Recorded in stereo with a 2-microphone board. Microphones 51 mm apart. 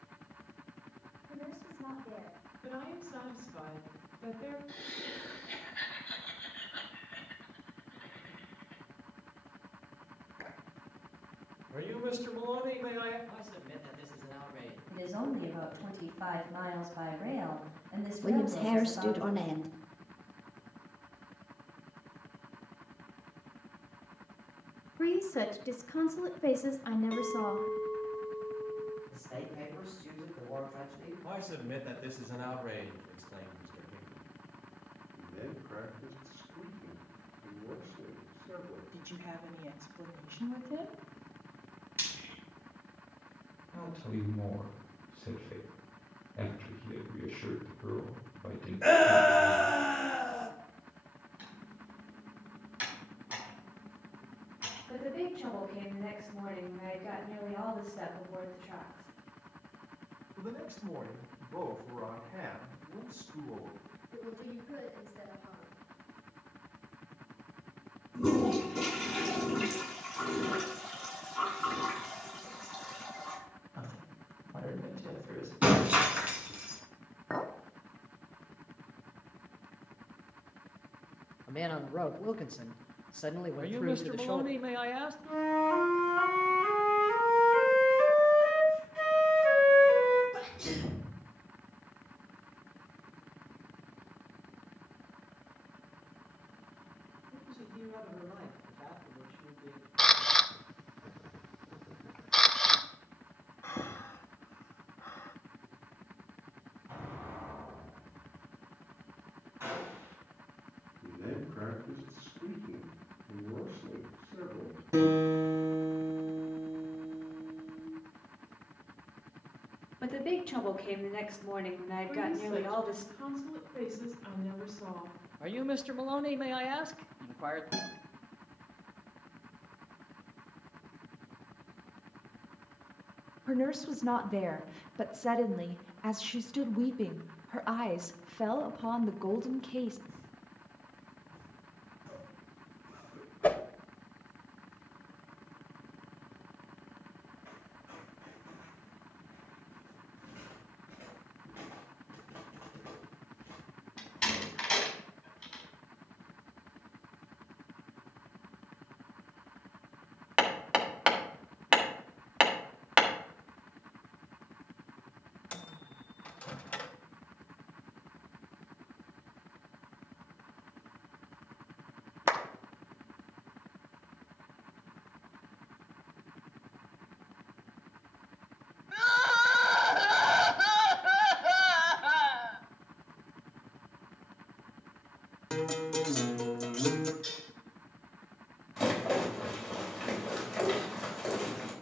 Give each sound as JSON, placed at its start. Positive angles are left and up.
{"t": 1.3, "sound": "a woman speaking", "side_deg": -65, "distance_m": 3.5}
{"t": 2.6, "sound": "a woman speaking", "side_deg": -30, "distance_m": 7.0}
{"t": 4.7, "sound": "laughter", "side_deg": 15, "distance_m": 2.0}
{"t": 10.4, "sound": "a clap", "side_deg": -65, "distance_m": 4.0}
{"t": 11.7, "sound": "a man speaking", "side_deg": -75, "distance_m": 2.5}
{"t": 13.3, "sound": "a man speaking", "side_deg": -20, "distance_m": 6.5}
{"t": 14.9, "sound": "a woman speaking", "side_deg": -80, "distance_m": 5.0}
{"t": 18.2, "sound": "a woman speaking", "side_deg": 0, "distance_m": 0.8}
{"t": 25.0, "sound": "a woman speaking", "side_deg": 60, "distance_m": 1.1}
{"t": 27.1, "sound": "a clink", "side_deg": 20, "distance_m": 3.0}
{"t": 29.1, "sound": "a man speaking", "side_deg": -5, "distance_m": 6.0}
{"t": 31.2, "sound": "a man speaking", "side_deg": -45, "distance_m": 3.0}
{"t": 35.2, "sound": "a man speaking", "side_deg": -75, "distance_m": 3.0}
{"t": 38.9, "sound": "a woman speaking", "side_deg": -60, "distance_m": 1.2}
{"t": 42.0, "sound": "frying", "side_deg": -55, "distance_m": 3.0}
{"t": 43.7, "sound": "a man speaking", "side_deg": 10, "distance_m": 3.5}
{"t": 48.8, "sound": "a shout", "side_deg": 5, "distance_m": 5.0}
{"t": 51.4, "sound": "typing on a keyboard", "side_deg": -30, "distance_m": 6.0}
{"t": 54.9, "sound": "a woman speaking", "side_deg": -10, "distance_m": 5.5}
{"t": 60.4, "sound": "a man speaking", "side_deg": -45, "distance_m": 2.5}
{"t": 64.1, "sound": "a woman speaking", "side_deg": -65, "distance_m": 5.0}
{"t": 68.2, "sound": "a toilet flushing", "side_deg": -5, "distance_m": 6.0}
{"t": 73.7, "sound": "a woman speaking", "side_deg": -65, "distance_m": 5.5}
{"t": 75.6, "sound": "breaking glass", "side_deg": -30, "distance_m": 2.5}
{"t": 77.3, "sound": "a clink", "side_deg": 15, "distance_m": 0.9}
{"t": 81.5, "sound": "a man speaking", "side_deg": 20, "distance_m": 0.8}
{"t": 83.6, "sound": "a man speaking", "side_deg": -25, "distance_m": 0.7}
{"t": 85.2, "sound": "a flute", "side_deg": -15, "distance_m": 3.0}
{"t": 90.3, "sound": "a sneeze", "side_deg": -15, "distance_m": 2.5}
{"t": 97.3, "sound": "a man speaking", "side_deg": -20, "distance_m": 2.0}
{"t": 100.0, "sound": "a camera shutter", "side_deg": 10, "distance_m": 0.5}
{"t": 103.6, "sound": "breathing", "side_deg": 55, "distance_m": 0.6}
{"t": 106.9, "sound": "an explosion", "side_deg": -50, "distance_m": 5.5}
{"t": 109.6, "sound": "a gunshot", "side_deg": -60, "distance_m": 6.0}
{"t": 111.0, "sound": "a man speaking", "side_deg": -55, "distance_m": 6.0}
{"t": 114.9, "sound": "a guitar", "side_deg": -75, "distance_m": 4.5}
{"t": 120.0, "sound": "a woman speaking", "side_deg": 15, "distance_m": 2.0}
{"t": 122.1, "sound": "a woman speaking", "side_deg": -15, "distance_m": 3.0}
{"t": 125.4, "sound": "a man speaking", "side_deg": -20, "distance_m": 0.8}
{"t": 127.7, "sound": "a guitar", "side_deg": -50, "distance_m": 3.0}
{"t": 133.5, "sound": "a woman speaking", "side_deg": -10, "distance_m": 0.9}
{"t": 140.1, "sound": "a pop", "side_deg": -45, "distance_m": 6.0}
{"t": 143.4, "sound": "a whoosh", "side_deg": 35, "distance_m": 0.6}
{"t": 147.4, "sound": "a squeak", "side_deg": -45, "distance_m": 6.0}
{"t": 154.0, "sound": "a door slam", "side_deg": 10, "distance_m": 3.5}
{"t": 160.4, "sound": "hammering", "side_deg": -20, "distance_m": 1.4}
{"t": 165.5, "sound": "a microwave", "side_deg": 30, "distance_m": 0.7}
{"t": 172.3, "sound": "a clap", "side_deg": -55, "distance_m": 1.0}
{"t": 178.9, "sound": "crying", "side_deg": -10, "distance_m": 0.7}
{"t": 185.5, "sound": "a guitar", "side_deg": 10, "distance_m": 0.9}
{"t": 187.2, "sound": "dishes clattering", "side_deg": 5, "distance_m": 7.0}
{"t": 188.8, "sound": "a rattle", "side_deg": 0, "distance_m": 4.0}